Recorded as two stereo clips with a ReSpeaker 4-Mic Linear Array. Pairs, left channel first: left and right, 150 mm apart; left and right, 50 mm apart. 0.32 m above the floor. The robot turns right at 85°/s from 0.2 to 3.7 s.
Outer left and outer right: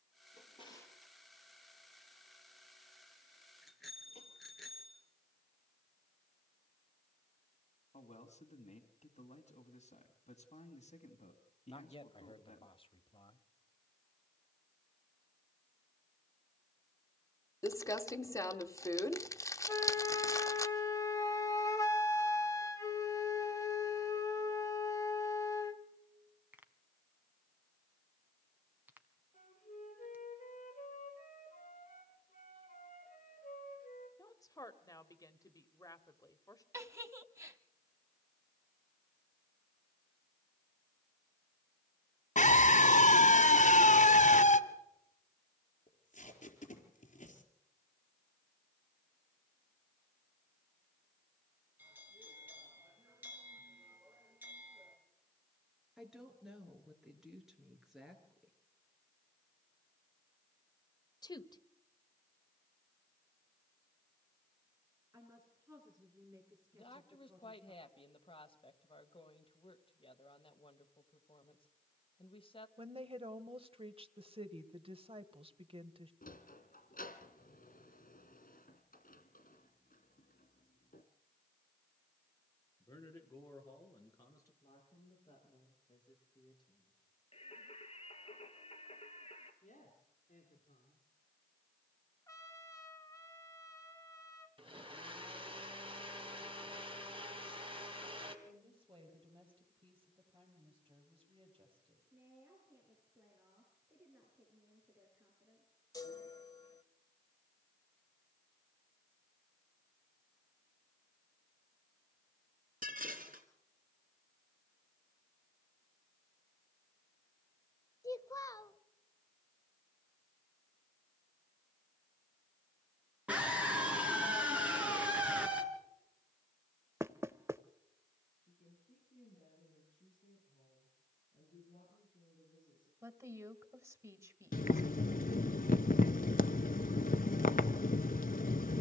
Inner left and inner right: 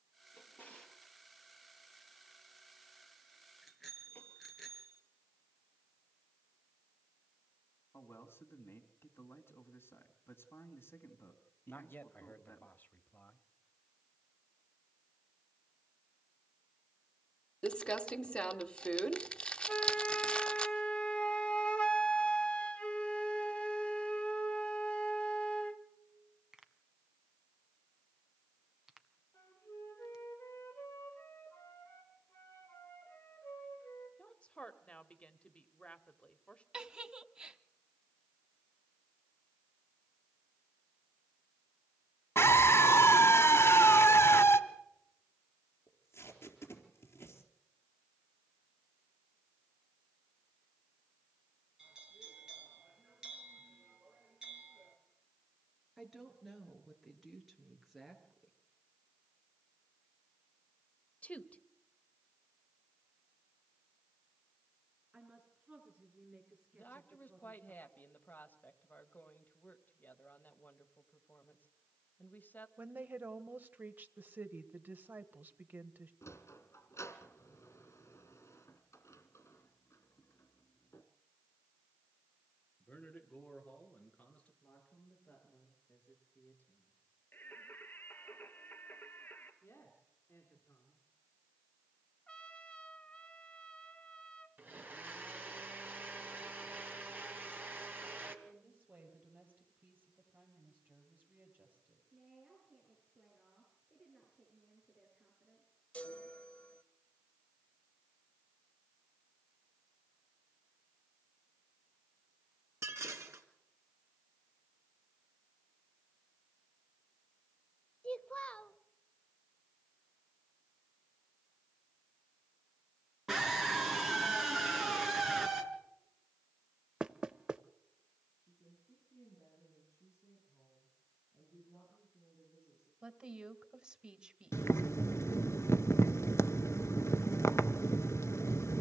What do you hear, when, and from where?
0.3 s a drawer: 60° left (ahead or behind), 4 m; by 4.3 s 45° left (ahead or behind), 4 m
3.6 s a bicycle bell: 5° right (ahead or behind), 4 m; by 5.0 s centre (ahead or behind), 4 m
7.9 s a man speaking: 55° left (ahead or behind), 1.9 m
11.7 s a man speaking: 40° left (ahead or behind), 1.2 m
17.6 s crumpling: 20° left (ahead or behind), 1.0 m
19.7 s a flute: 20° left (ahead or behind), 1.6 m
26.5 s a pop: 15° right (ahead or behind), 1.4 m
29.3 s a flute: 60° left (ahead or behind), 8.5 m
34.2 s a woman speaking: 25° left (ahead or behind), 1.4 m
36.7 s a giggle: 20° right (ahead or behind), 1.0 m
42.4 s a scream: 60° left (ahead or behind), 2.5 m
45.9 s tape being pulled: 60° left (ahead or behind), 4 m
51.8 s a bell: 15° right (ahead or behind), 5 m
56.0 s a woman speaking: 5° right (ahead or behind), 4.5 m
61.2 s a woman speaking: 30° left (ahead or behind), 1.0 m
65.1 s a woman speaking: 25° right (ahead or behind), 5.5 m
66.7 s a woman speaking: 40° left (ahead or behind), 1.6 m
72.8 s a woman speaking: 40° right (ahead or behind), 1.2 m
76.2 s a sliding door: 85° left, 2 m
82.8 s a man speaking: 25° left (ahead or behind), 4.5 m
84.6 s a woman speaking: 35° left (ahead or behind), 6.5 m
87.3 s singing: 45° left (ahead or behind), 2.5 m
89.6 s a man speaking: 60° left (ahead or behind), 4 m
92.3 s a trumpet: 20° left (ahead or behind), 1.6 m
94.6 s a blender: 40° right (ahead or behind), 3 m
98.5 s a woman speaking: 40° right (ahead or behind), 8.5 m
102.1 s a woman speaking: 15° right (ahead or behind), 6.5 m
105.9 s a chime: 25° left (ahead or behind), 1.5 m
112.8 s dishes clattering: 75° right (ahead or behind), 2.5 m
118.0 s a child speaking: 25° left (ahead or behind), 1.0 m
123.3 s a scream: 10° right (ahead or behind), 5 m
127.0 s knocking: 20° right (ahead or behind), 0.5 m
128.4 s a woman speaking: 65° left (ahead or behind), 8 m
133.0 s a woman speaking: 20° right (ahead or behind), 1.9 m
134.5 s boiling: 80° left, 0.6 m